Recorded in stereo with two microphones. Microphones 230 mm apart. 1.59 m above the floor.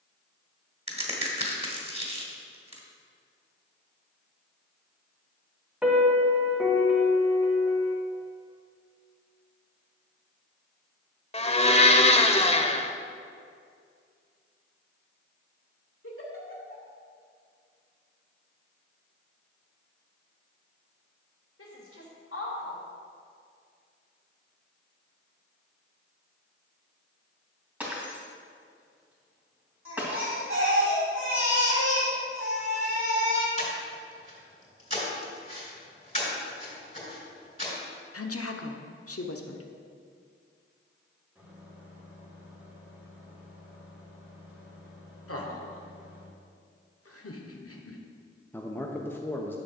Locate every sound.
0.9 s a crack: 25° right (ahead or behind), 1.5 m
5.8 s a piano: 5° right (ahead or behind), 1.1 m
11.3 s a blender: 30° left (ahead or behind), 0.6 m
16.0 s a giggle: 65° left (ahead or behind), 2.5 m
21.6 s a woman speaking: 70° left (ahead or behind), 1.9 m
27.8 s breaking glass: 5° right (ahead or behind), 2.5 m
29.9 s a baby crying: 65° right (ahead or behind), 3 m
33.6 s breathing: 25° left (ahead or behind), 3.5 m
38.1 s a woman speaking: 85° left, 0.8 m
41.4 s a microwave: 5° right (ahead or behind), 2.5 m
45.3 s laughter: 85° left, 0.9 m
48.5 s a man speaking: 10° left (ahead or behind), 0.7 m